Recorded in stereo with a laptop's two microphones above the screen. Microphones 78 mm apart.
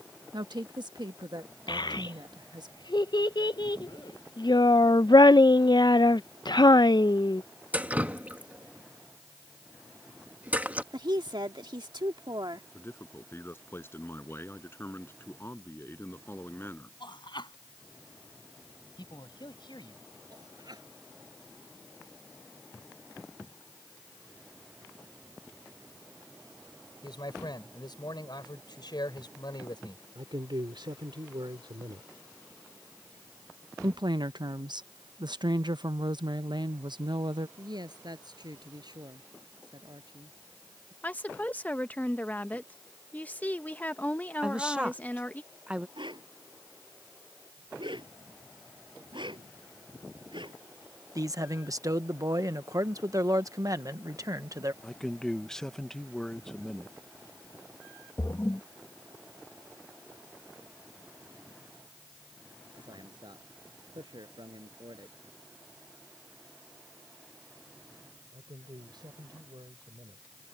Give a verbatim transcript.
Now take this paper that Doctor Ned has... You're running out of time. But he said that he's too poor. The difficulty thus placed in my way, I determined to obviate in the following manner. People will hear, hear you. He's my friend, and this morning offered to share his money with me. I can do seventy words a minute. In plainer terms, the stranger from Rosemary Lane was no other... Yes, that's true, to be sure, said Archie. I suppose so, returned the rabbit. You see, we have only our eyes shocked. and our... E I was... These, having bestowed the boy in accordance with their lord's commandment, returned to their... I can do seventy words a minute. I am shocked. Pusher from him toward it. I can do seventy words a minute.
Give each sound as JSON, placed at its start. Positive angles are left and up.
{"t": 0.3, "sound": "a woman speaking", "side_deg": -65}
{"t": 1.7, "sound": "a child speaking", "side_deg": 65}
{"t": 7.7, "sound": "dripping", "side_deg": -20}
{"t": 10.9, "sound": "a woman speaking", "side_deg": -70}
{"t": 12.7, "sound": "a man speaking", "side_deg": 30}
{"t": 17.0, "sound": "a man speaking", "side_deg": 80}
{"t": 19.0, "sound": "a man speaking", "side_deg": 70}
{"t": 20.3, "sound": "a man speaking", "side_deg": -60}
{"t": 27.0, "sound": "a man speaking", "side_deg": 65}
{"t": 30.1, "sound": "a man speaking", "side_deg": -80}
{"t": 33.8, "sound": "a woman speaking", "side_deg": -70}
{"t": 37.6, "sound": "a woman speaking", "side_deg": -60}
{"t": 41.0, "sound": "a woman speaking", "side_deg": 20}
{"t": 44.4, "sound": "a woman speaking", "side_deg": -15}
{"t": 46.0, "sound": "a whoosh", "side_deg": -85}
{"t": 51.1, "sound": "a man speaking", "side_deg": -45}
{"t": 54.8, "sound": "a man speaking", "side_deg": 5}
{"t": 58.2, "sound": "a splash", "side_deg": 45}
{"t": 62.7, "sound": "a man speaking", "side_deg": -70}
{"t": 68.3, "sound": "a man speaking", "side_deg": -70}